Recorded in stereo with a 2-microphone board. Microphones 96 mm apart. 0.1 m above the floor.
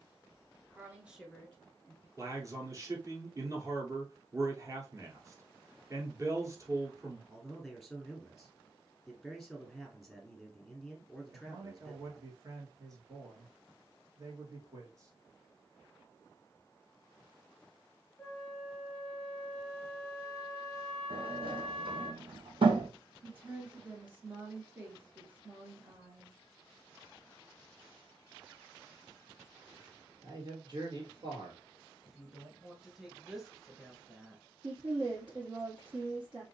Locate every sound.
0.7 s a woman speaking: 25° right (ahead or behind), 1.5 m; by 2.1 s 35° left (ahead or behind), 1.5 m
2.2 s a man speaking: 30° right (ahead or behind), 1.5 m
7.3 s a man speaking: centre (ahead or behind), 1.5 m
11.3 s a man speaking: 35° right (ahead or behind), 1.9 m
18.2 s a flute: 20° left (ahead or behind), 1.3 m
21.1 s a sliding door: 65° right (ahead or behind), 1.2 m
23.2 s a woman speaking: 20° right (ahead or behind), 1.9 m
30.2 s a man speaking: 45° right (ahead or behind), 2 m
32.1 s a woman speaking: centre (ahead or behind), 1.2 m
34.6 s a woman speaking: 45° right (ahead or behind), 2 m